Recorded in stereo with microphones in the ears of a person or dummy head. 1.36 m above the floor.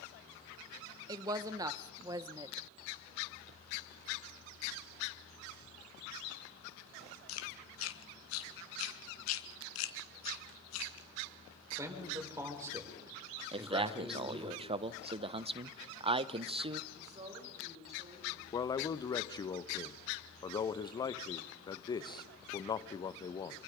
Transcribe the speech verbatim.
It was enough, wasn't it? Claiming the pawn stick. If that is all your trouble, said the huntsman, I can soon... Well, I will direct you, O king, although it is likely that this will not be what they want.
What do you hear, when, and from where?
1.1 s a woman speaking: 20° right (ahead or behind), 1.0 m
7.3 s chewing: 75° left (ahead or behind), 1.9 m
11.7 s a man speaking: 15° right (ahead or behind), 6 m
13.5 s a man speaking: 25° right (ahead or behind), 0.9 m
16.9 s a woman speaking: 30° right (ahead or behind), 6 m
18.5 s a man speaking: 25° left (ahead or behind), 1.1 m